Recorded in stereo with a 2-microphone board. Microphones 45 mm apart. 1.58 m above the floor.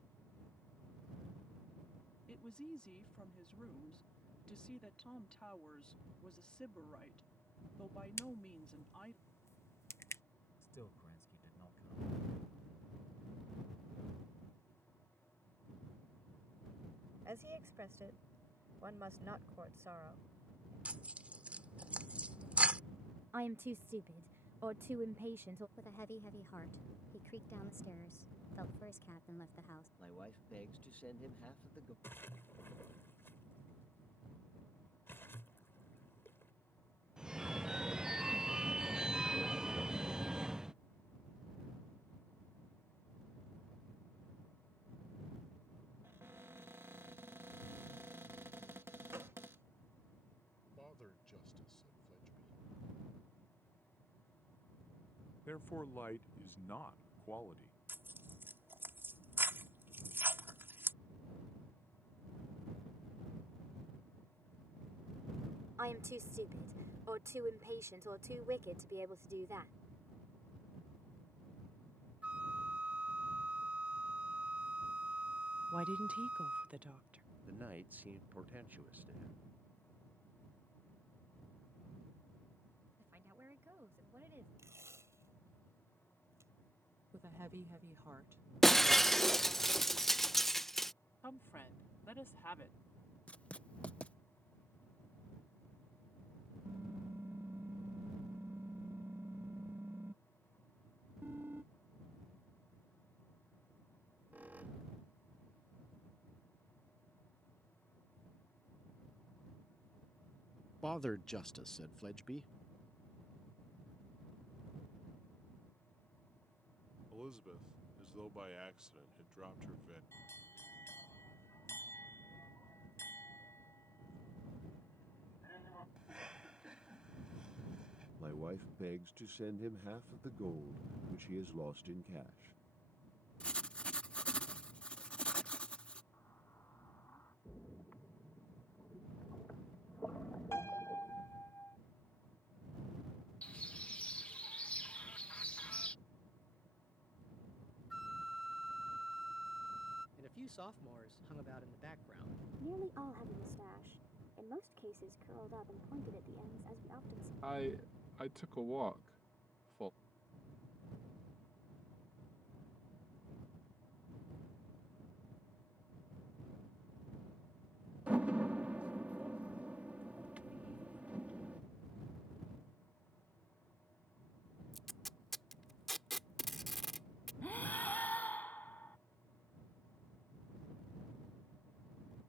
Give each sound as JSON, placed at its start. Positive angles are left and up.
{"t": 2.3, "sound": "a woman speaking", "side_deg": 20}
{"t": 8.2, "sound": "a crack", "side_deg": 75}
{"t": 10.6, "sound": "a man speaking", "side_deg": 70}
{"t": 17.2, "sound": "a woman speaking", "side_deg": -70}
{"t": 20.9, "sound": "tearing paper", "side_deg": -30}
{"t": 23.3, "sound": "a woman speaking", "side_deg": -55}
{"t": 25.8, "sound": "a woman speaking", "side_deg": 65}
{"t": 30.0, "sound": "a man speaking", "side_deg": 30}
{"t": 32.0, "sound": "a splash", "side_deg": 60}
{"t": 37.2, "sound": "a phone ringing", "side_deg": -15}
{"t": 46.0, "sound": "a cupboard door", "side_deg": -65}
{"t": 49.1, "sound": "a gunshot", "side_deg": -75}
{"t": 50.8, "sound": "a man speaking", "side_deg": 10}
{"t": 55.5, "sound": "a man speaking", "side_deg": 50}
{"t": 57.9, "sound": "tearing paper", "side_deg": -55}
{"t": 65.8, "sound": "a woman speaking", "side_deg": -85}
{"t": 72.2, "sound": "a flute", "side_deg": -25}
{"t": 75.7, "sound": "a woman speaking", "side_deg": -30}
{"t": 77.5, "sound": "a man speaking", "side_deg": -40}
{"t": 83.0, "sound": "a woman speaking", "side_deg": -60}
{"t": 84.6, "sound": "tape being pulled", "side_deg": -80}
{"t": 87.1, "sound": "a woman speaking", "side_deg": -70}
{"t": 88.6, "sound": "breaking glass", "side_deg": 5}
{"t": 91.2, "sound": "a woman speaking", "side_deg": 60}
{"t": 93.3, "sound": "writing", "side_deg": 30}
{"t": 96.7, "sound": "typing on a keyboard", "side_deg": -50}
{"t": 103.9, "sound": "a squeak", "side_deg": -40}
{"t": 110.8, "sound": "a man speaking", "side_deg": 10}
{"t": 117.1, "sound": "a man speaking", "side_deg": -15}
{"t": 120.1, "sound": "a bell", "side_deg": 65}
{"t": 126.0, "sound": "a cough", "side_deg": -20}
{"t": 128.2, "sound": "a man speaking", "side_deg": -55}
{"t": 133.4, "sound": "writing", "side_deg": 25}
{"t": 136.1, "sound": "an explosion", "side_deg": 60}
{"t": 137.4, "sound": "a splash", "side_deg": 40}
{"t": 140.5, "sound": "a piano", "side_deg": 70}
{"t": 143.4, "sound": "a bird", "side_deg": 30}
{"t": 147.9, "sound": "a flute", "side_deg": 0}
{"t": 150.2, "sound": "a man speaking", "side_deg": 15}
{"t": 152.6, "sound": "a woman speaking", "side_deg": -65}
{"t": 157.4, "sound": "a man speaking", "side_deg": -5}
{"t": 168.1, "sound": "a door slam", "side_deg": -30}
{"t": 174.7, "sound": "tape being pulled", "side_deg": 5}
{"t": 177.4, "sound": "breathing", "side_deg": 40}